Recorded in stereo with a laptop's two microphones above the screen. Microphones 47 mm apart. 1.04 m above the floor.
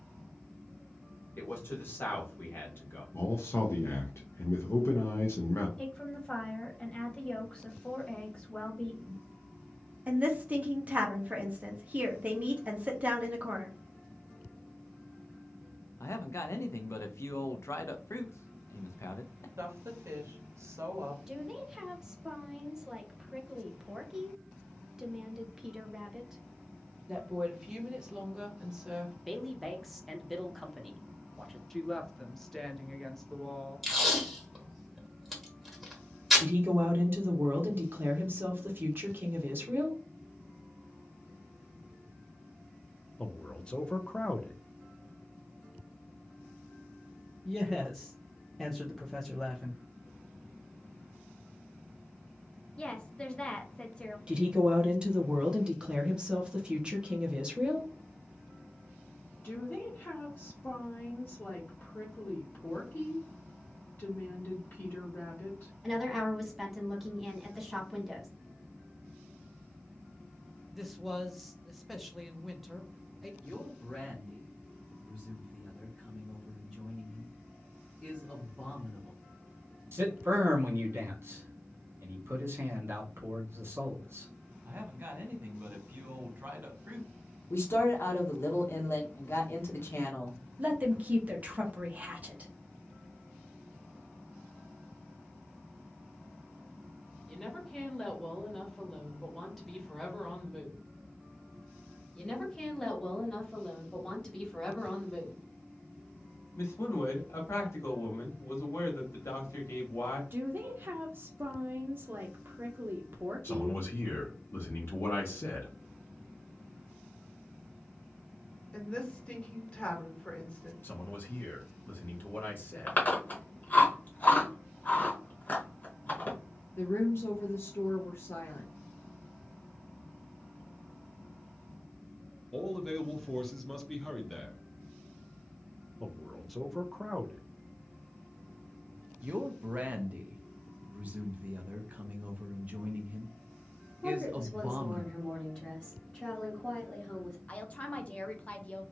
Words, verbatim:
It was to the south we had to go. All saw the act, and with open eyes and mouths. Take from the fire and add the yolks of four eggs well beaten. In this stinking tavern, for instance, here they meet and sit down in a corner. I haven't got anything but a few old dried up fruits, Amos pouted. Stuff the fish, sew up. Do they have spines like prickly porky? Demanded Peter Rabbit. Let boil a few minutes longer and serve. Bailey Banks and Biddle Company. Watch it. She left them standing against the wall. Did he go out into the world and declare himself the future king of Israel? The world's overcrowded. Yes, answered the professor, laughing. Yes, there's that, said Cyril. Did he go out into the world and declare himself the future king of Israel? Do they have spines like prickly porky? Demanded Peter Rabbit. Another hour was spent in looking in at the shop windows. This was, especially in winter, a... Your brandy, resumed the other, coming over and joining him, is abominable. Sit firm when you dance. And he put his hand out towards the soles. I haven't got anything but a few old dried up fruit. We started out of the little inlet and got into the channel. Let them keep their trumpery hatchet. You never can let well enough alone, but want to be forever on the move. You never can let well enough alone, but want to be forever on the move. Miss Winwood, a practical woman, was aware that the doctor gave why. Do they have spines like prickly porky? Someone was here, listening to what I said. In this stinking tavern, for instance. Someone was here, listening to what I said. The rooms over the store were silent. All available forces must be hurried there. The world's overcrowded. Your brandy, resumed the other, coming over and joining him, Margaret is was once more in her morning dress, traveling quietly home with... I'll try my dare, replied Yo.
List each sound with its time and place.
1.4 s a man speaking: 55° left (ahead or behind), 1.1 m
3.1 s a man speaking: 70° left (ahead or behind), 0.6 m
5.8 s a woman speaking: 20° left (ahead or behind), 1.3 m
10.1 s a woman speaking: 35° right (ahead or behind), 1.0 m
16.0 s a man speaking: 75° left (ahead or behind), 0.6 m
19.6 s a woman speaking: 80° right, 1.0 m
21.3 s a woman speaking: 15° right (ahead or behind), 0.8 m
27.1 s a woman speaking: 10° right (ahead or behind), 0.8 m
29.3 s a woman speaking: centre (ahead or behind), 0.6 m
31.7 s a woman speaking: 5° left (ahead or behind), 0.7 m
33.8 s tape being pulled: 5° right (ahead or behind), 1.3 m
36.4 s a woman speaking: 50° right (ahead or behind), 1.2 m
43.2 s a man speaking: 20° left (ahead or behind), 0.6 m
47.5 s a man speaking: centre (ahead or behind), 0.6 m
52.8 s a woman speaking: 20° left (ahead or behind), 0.6 m
54.3 s a woman speaking: 20° right (ahead or behind), 0.8 m
59.4 s a woman speaking: 50° left (ahead or behind), 0.8 m
65.8 s a woman speaking: 5° right (ahead or behind), 1.7 m
70.7 s a man speaking: centre (ahead or behind), 0.6 m
73.4 s a man speaking: 10° left (ahead or behind), 0.8 m
79.9 s a man speaking: 60° right (ahead or behind), 1.3 m
84.7 s a man speaking: 45° right (ahead or behind), 0.9 m
87.5 s a woman speaking: 55° left (ahead or behind), 1.2 m
90.6 s a woman speaking: 35° right (ahead or behind), 0.9 m
97.3 s a woman speaking: 5° left (ahead or behind), 0.9 m
102.1 s a woman speaking: 10° left (ahead or behind), 1.0 m
106.5 s a man speaking: 85° left, 1.3 m
110.3 s a woman speaking: 50° right (ahead or behind), 0.5 m
113.4 s a man speaking: 60° left (ahead or behind), 0.7 m
118.7 s a woman speaking: 25° left (ahead or behind), 1.0 m
120.8 s a man speaking: 45° left (ahead or behind), 1.0 m
122.9 s chewing: 40° left (ahead or behind), 0.9 m
126.8 s a woman speaking: 55° left (ahead or behind), 0.6 m
132.5 s a man speaking: 5° left (ahead or behind), 0.6 m
136.0 s a man speaking: centre (ahead or behind), 0.7 m
139.2 s a man speaking: 35° right (ahead or behind), 0.8 m
144.0 s a woman speaking: 15° left (ahead or behind), 0.8 m
147.5 s a woman speaking: 30° left (ahead or behind), 0.6 m